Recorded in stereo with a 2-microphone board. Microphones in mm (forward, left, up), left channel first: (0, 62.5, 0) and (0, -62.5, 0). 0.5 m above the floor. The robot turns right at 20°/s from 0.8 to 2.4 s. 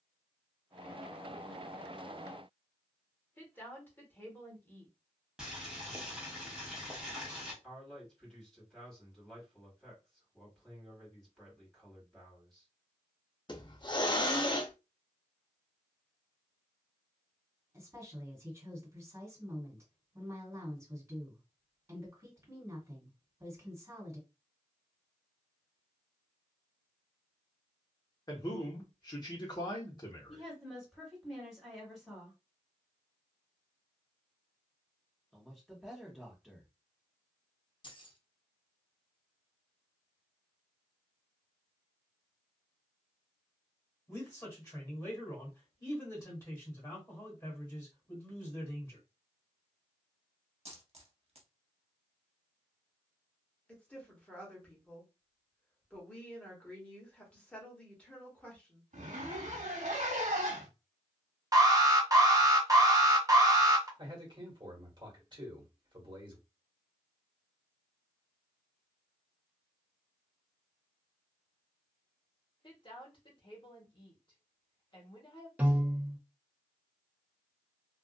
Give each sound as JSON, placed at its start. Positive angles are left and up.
{"t": 3.4, "sound": "a woman speaking", "side_deg": 15, "distance_m": 1.2}
{"t": 5.4, "sound": "boiling", "side_deg": -5, "distance_m": 1.2}
{"t": 7.6, "sound": "a man speaking", "side_deg": 5, "distance_m": 1.6}
{"t": 13.5, "sound": "a hiss", "side_deg": 35, "distance_m": 0.6}
{"t": 17.7, "sound": "a woman speaking", "side_deg": -25, "distance_m": 1.8}
{"t": 28.3, "sound": "a man speaking", "side_deg": 35, "distance_m": 1.1}
{"t": 30.3, "sound": "a woman speaking", "side_deg": -5, "distance_m": 1.6}
{"t": 35.3, "sound": "a man speaking", "side_deg": 0, "distance_m": 1.2}
{"t": 37.8, "sound": "keys jangling", "side_deg": 40, "distance_m": 0.6}
{"t": 44.1, "sound": "a man speaking", "side_deg": 25, "distance_m": 1.5}
{"t": 50.6, "sound": "a dropped coin", "side_deg": -55, "distance_m": 0.7}
{"t": 53.7, "sound": "a woman speaking", "side_deg": 10, "distance_m": 1.2}
{"t": 58.9, "sound": "a zipper", "side_deg": -85, "distance_m": 0.8}
{"t": 61.5, "sound": "an alarm", "side_deg": -30, "distance_m": 0.7}
{"t": 64.0, "sound": "a man speaking", "side_deg": -40, "distance_m": 1.4}
{"t": 72.6, "sound": "a woman speaking", "side_deg": 40, "distance_m": 1.1}
{"t": 75.6, "sound": "a piano", "side_deg": -10, "distance_m": 0.7}